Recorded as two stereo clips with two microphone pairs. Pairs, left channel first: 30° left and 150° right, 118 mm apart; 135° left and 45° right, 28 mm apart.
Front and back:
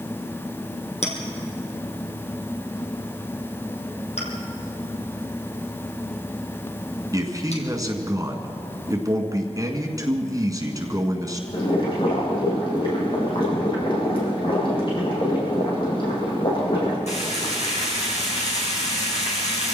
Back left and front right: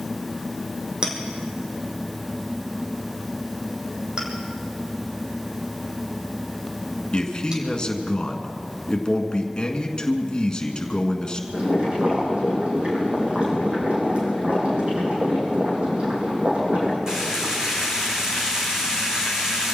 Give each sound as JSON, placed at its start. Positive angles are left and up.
{"t": 1.0, "sound": "a clink", "azimuth_deg": 15, "distance_m": 3.5}
{"t": 7.1, "sound": "a man speaking", "azimuth_deg": 175, "distance_m": 1.8}
{"t": 11.5, "sound": "boiling", "azimuth_deg": -5, "distance_m": 6.5}
{"t": 17.1, "sound": "frying", "azimuth_deg": 20, "distance_m": 4.5}